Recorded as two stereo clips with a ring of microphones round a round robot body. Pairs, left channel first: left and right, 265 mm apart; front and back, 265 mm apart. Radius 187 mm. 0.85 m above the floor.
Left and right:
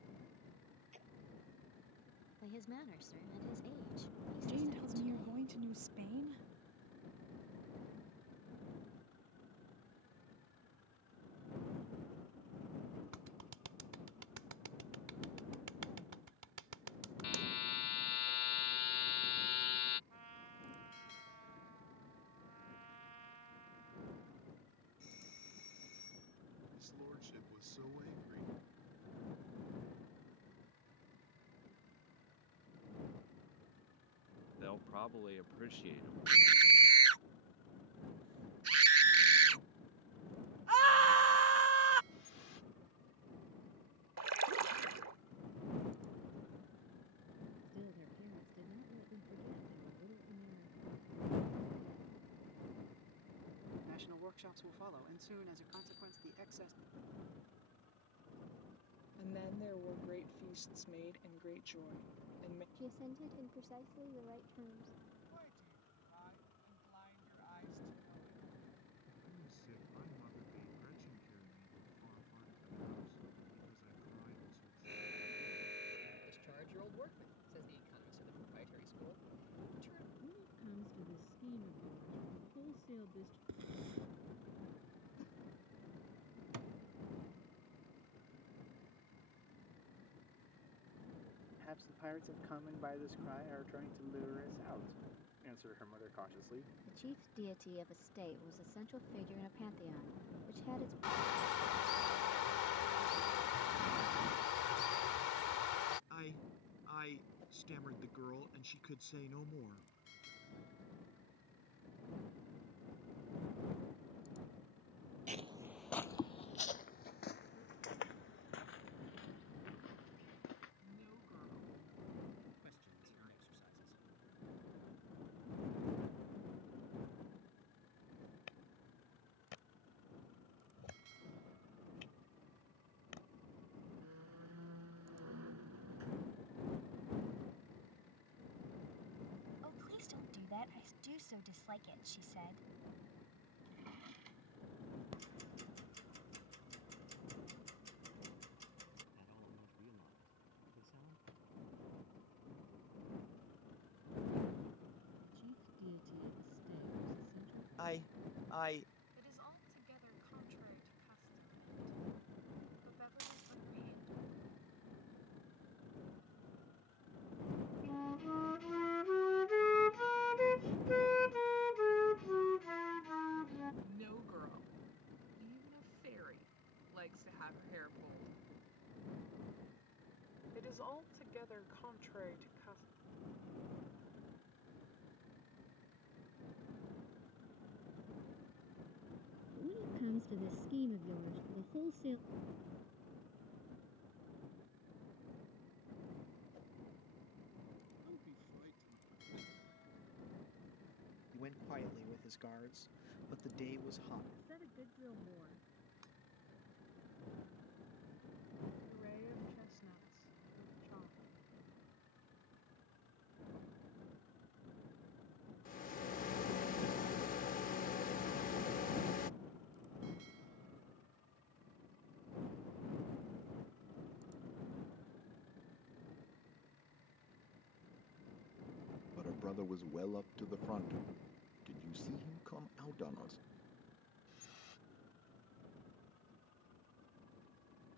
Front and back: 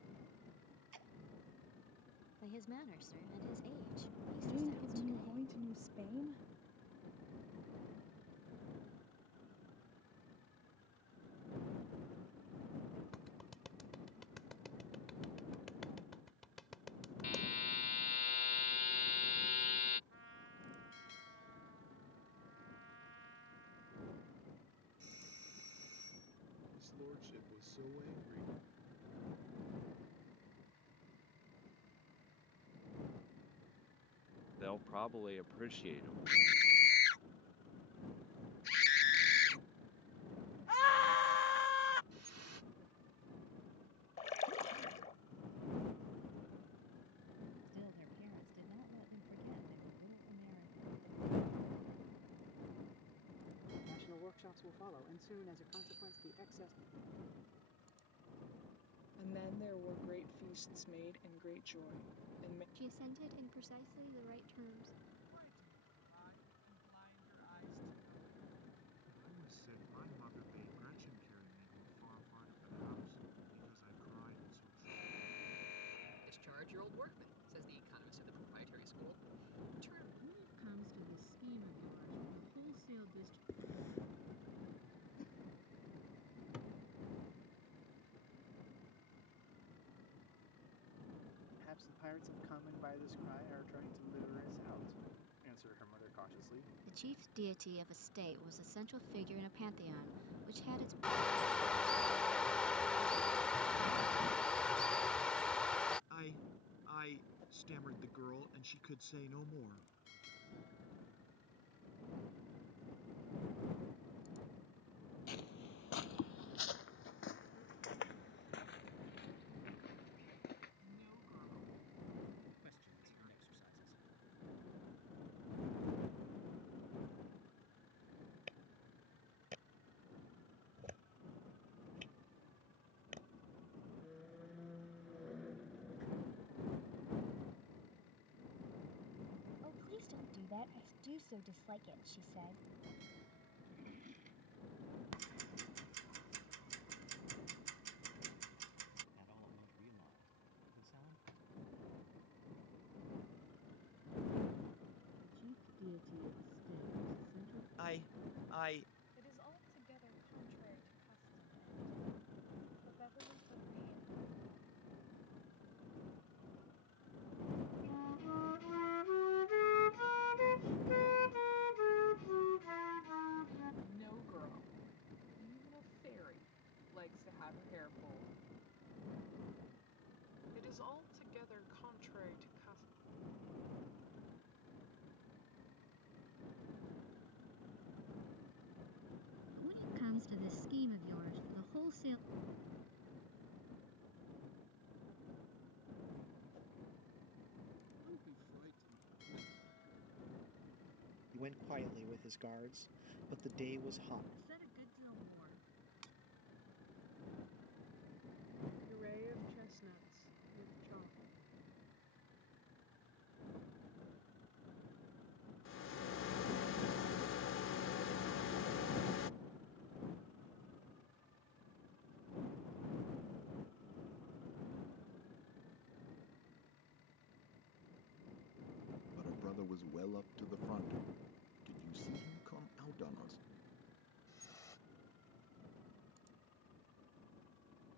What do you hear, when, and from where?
0.9 s a splash: 165° right
2.4 s a woman speaking: 50° left
4.5 s a woman speaking: 100° right
13.1 s a clap: 90° right
17.2 s a buzzer: 65° left
20.1 s a trumpet: 120° right
25.0 s a doorbell: 150° left
26.8 s a man speaking: 115° right
34.6 s a man speaking: 85° left
36.3 s a scream: 60° right
42.1 s dripping: 150° left
44.2 s a splash: 70° right
47.7 s a woman speaking: 150° right
53.9 s a man speaking: 80° right
55.7 s a bicycle bell: 155° left
59.2 s a woman speaking: 45° left
62.8 s a woman speaking: 165° right
65.3 s a woman speaking: 125° right
69.1 s a man speaking: 155° left
74.8 s a car horn: 40° right
76.3 s a man speaking: 160° left
80.1 s a woman speaking: 165° left
83.5 s a zipper: 85° right
85.2 s a whoosh: 60° left
86.5 s a thud: 95° right
91.6 s a man speaking: 5° right
96.9 s a woman speaking: 175° left
101.0 s a bird: 85° left
106.1 s a man speaking: 45° left
115.3 s footsteps: 45° right; by 120.7 s 55° left
120.8 s a woman speaking: 145° right
122.6 s a man speaking: 135° right
128.5 s a clap: 120° left
134.0 s a squeak: 90° right
139.6 s a woman speaking: 105° right
143.7 s a drawer: 110° right
145.1 s ticking: 165° right
149.2 s a man speaking: 145° right
151.3 s a drawer: 150° right
155.2 s a woman speaking: 115° right
157.8 s a man speaking: 15° left
159.2 s a woman speaking: 70° right
163.2 s dishes clattering: 100° right
167.8 s a flute: straight ahead
173.8 s a woman speaking: 75° right
180.6 s a woman speaking: 10° left
189.6 s a woman speaking: 165° right
198.0 s a woman speaking: 130° right
201.3 s a man speaking: 130° left
204.3 s a woman speaking: 175° right
206.0 s a ringtone: 170° right
208.9 s a woman speaking: 140° left
215.7 s a rattle: 35° left
229.2 s a man speaking: 5° left
234.3 s dripping: 80° left